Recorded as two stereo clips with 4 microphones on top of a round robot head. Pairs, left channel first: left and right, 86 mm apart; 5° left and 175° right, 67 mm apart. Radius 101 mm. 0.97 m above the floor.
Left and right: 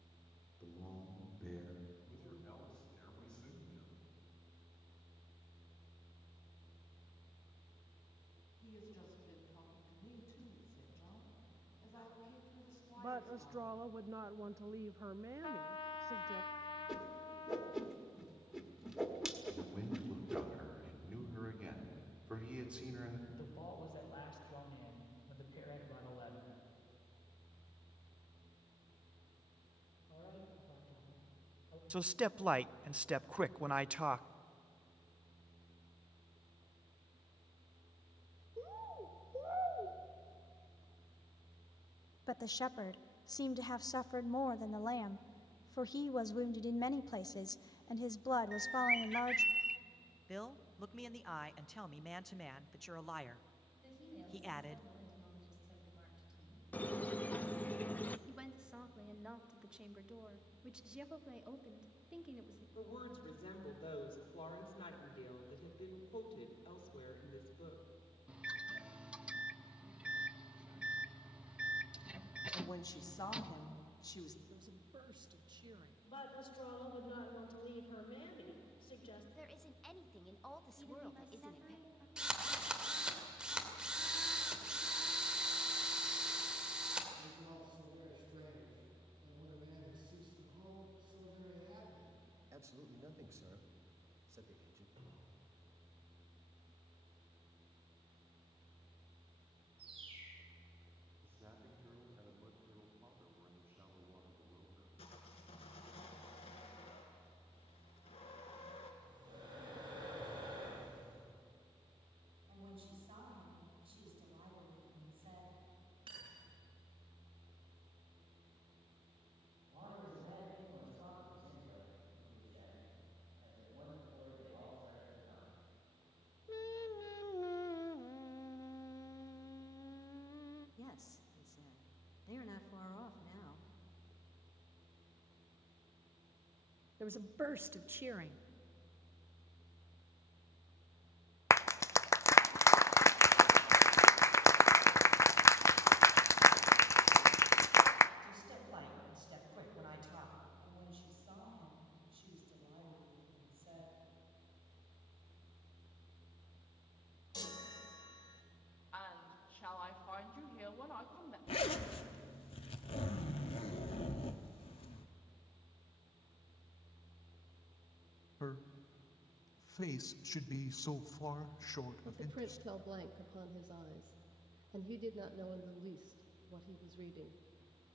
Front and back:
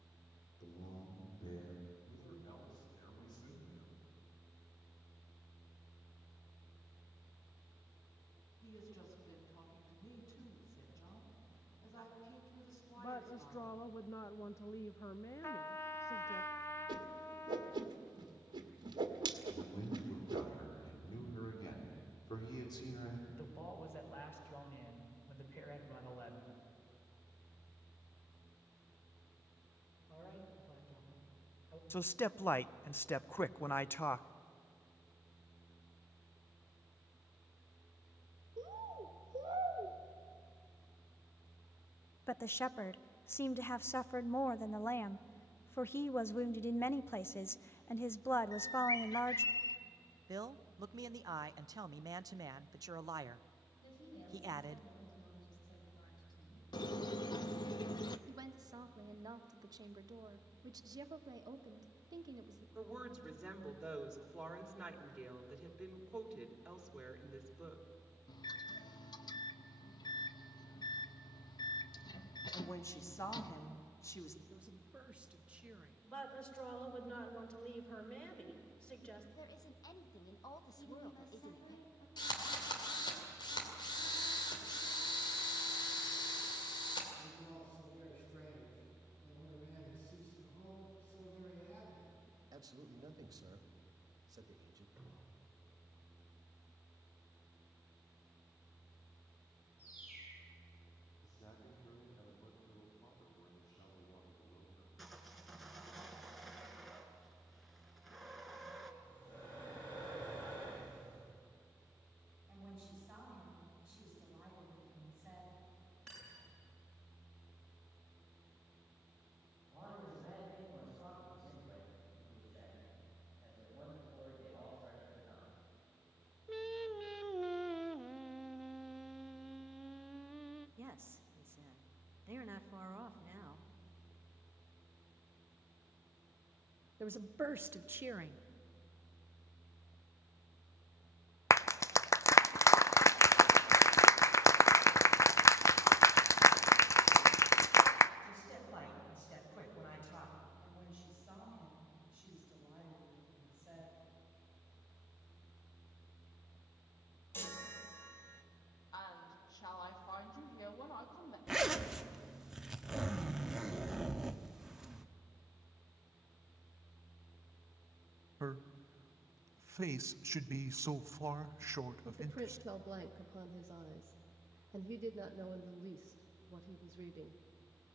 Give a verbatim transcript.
The long, bare Lord Ellis there was sitting there. He has just been talking to me too, said John, as I came through the squire's But Estralla would not want to leave her mammy, suggested. The wind looked on her and knew her again, for he had seen her at... The ball was at last thrown in, when the pair had run eleven. All right, thought John. So step light and step quick when I talk. But the shepherd seemed to have suffered more than the lamb, for he was wounded in many places, and his blood was falling in large... Bill, look me in the eye and tell me, man to man, that you're a liar. He added... He went softly and knocked at the chamber door, which Giroflée opened, thinking it was... Her words resembled those of Florence Nightingale that have been quoted elsewhere in this book. And when she saw him, she was... There was a burst of cheering. But Estralla would not want to leave her mammy, suggested... There isn't anything in all this Even world that isn't... It was all so very strange, and when her man had ceased from home, so very happy. Absolutely nothing, sir, said the agent. The Satin Girl and a much little father were in the shallow water below her. And when she saw him, she was delighted with him and said, Water is a bad thing for Socrates anyway, concluded Jack, as it was before they all started to die. Yes, he said. They are not far off now. There was a burst of cheering. So step light and step quick when I talk. And when she saw him, she was delighted with him and said, And shall I find you here when I come back? Her face should be so far short of interest. The print fell blank upon his eyes, and he did not know in the least what he was reading.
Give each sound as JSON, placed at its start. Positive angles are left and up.
{"t": 0.6, "sound": "a man speaking", "azimuth_deg": 15, "distance_m": 3.5}
{"t": 2.0, "sound": "a man speaking", "azimuth_deg": 10, "distance_m": 8.0}
{"t": 8.6, "sound": "a woman speaking", "azimuth_deg": 30, "distance_m": 7.0}
{"t": 13.0, "sound": "a woman speaking", "azimuth_deg": -40, "distance_m": 0.5}
{"t": 15.4, "sound": "a trumpet", "azimuth_deg": 60, "distance_m": 0.6}
{"t": 16.9, "sound": "a whoosh", "azimuth_deg": -175, "distance_m": 1.3}
{"t": 19.5, "sound": "a man speaking", "azimuth_deg": -15, "distance_m": 4.0}
{"t": 23.3, "sound": "a man speaking", "azimuth_deg": 60, "distance_m": 5.0}
{"t": 30.1, "sound": "a man speaking", "azimuth_deg": 65, "distance_m": 4.0}
{"t": 31.9, "sound": "a man speaking", "azimuth_deg": -20, "distance_m": 0.5}
{"t": 38.6, "sound": "a bird", "azimuth_deg": -155, "distance_m": 1.4}
{"t": 42.3, "sound": "a woman speaking", "azimuth_deg": 55, "distance_m": 0.7}
{"t": 48.5, "sound": "a bird", "azimuth_deg": -10, "distance_m": 0.6}
{"t": 50.3, "sound": "a man speaking", "azimuth_deg": 175, "distance_m": 0.6}
{"t": 53.8, "sound": "a woman speaking", "azimuth_deg": -10, "distance_m": 7.5}
{"t": 56.7, "sound": "a squeak", "azimuth_deg": 15, "distance_m": 0.6}
{"t": 58.3, "sound": "a woman speaking", "azimuth_deg": -170, "distance_m": 1.3}
{"t": 62.8, "sound": "a woman speaking", "azimuth_deg": 105, "distance_m": 3.0}
{"t": 68.3, "sound": "a microwave", "azimuth_deg": -15, "distance_m": 0.6}
{"t": 72.5, "sound": "a woman speaking", "azimuth_deg": 50, "distance_m": 2.0}
{"t": 74.5, "sound": "a woman speaking", "azimuth_deg": -105, "distance_m": 1.3}
{"t": 76.0, "sound": "a woman speaking", "azimuth_deg": 80, "distance_m": 5.0}
{"t": 79.3, "sound": "a woman speaking", "azimuth_deg": 5, "distance_m": 1.2}
{"t": 80.8, "sound": "a woman speaking", "azimuth_deg": -15, "distance_m": 3.0}
{"t": 82.2, "sound": "a drill", "azimuth_deg": -10, "distance_m": 2.5}
{"t": 87.2, "sound": "a man speaking", "azimuth_deg": -60, "distance_m": 8.5}
{"t": 92.5, "sound": "a man speaking", "azimuth_deg": -150, "distance_m": 1.7}
{"t": 95.0, "sound": "a cupboard door", "azimuth_deg": -90, "distance_m": 6.5}
{"t": 99.8, "sound": "a bird", "azimuth_deg": -100, "distance_m": 6.5}
{"t": 101.2, "sound": "a man speaking", "azimuth_deg": -30, "distance_m": 3.0}
{"t": 105.0, "sound": "sawing", "azimuth_deg": 95, "distance_m": 2.0}
{"t": 109.0, "sound": "breathing", "azimuth_deg": -55, "distance_m": 10.0}
{"t": 112.5, "sound": "a woman speaking", "azimuth_deg": -90, "distance_m": 9.0}
{"t": 116.1, "sound": "cutlery clinking", "azimuth_deg": -80, "distance_m": 7.0}
{"t": 119.7, "sound": "a man speaking", "azimuth_deg": -80, "distance_m": 6.5}
{"t": 126.5, "sound": "singing", "azimuth_deg": 100, "distance_m": 0.7}
{"t": 130.8, "sound": "a woman speaking", "azimuth_deg": 130, "distance_m": 1.6}
{"t": 137.0, "sound": "a woman speaking", "azimuth_deg": -140, "distance_m": 0.8}
{"t": 141.5, "sound": "a clap", "azimuth_deg": 40, "distance_m": 0.5}
{"t": 148.2, "sound": "a man speaking", "azimuth_deg": -60, "distance_m": 6.5}
{"t": 150.6, "sound": "a woman speaking", "azimuth_deg": -95, "distance_m": 6.0}
{"t": 157.3, "sound": "a chime", "azimuth_deg": 60, "distance_m": 1.5}
{"t": 158.9, "sound": "a woman speaking", "azimuth_deg": 15, "distance_m": 2.5}
{"t": 161.5, "sound": "a zipper", "azimuth_deg": 100, "distance_m": 0.8}
{"t": 168.4, "sound": "a man speaking", "azimuth_deg": 135, "distance_m": 0.7}
{"t": 172.1, "sound": "a woman speaking", "azimuth_deg": -125, "distance_m": 0.8}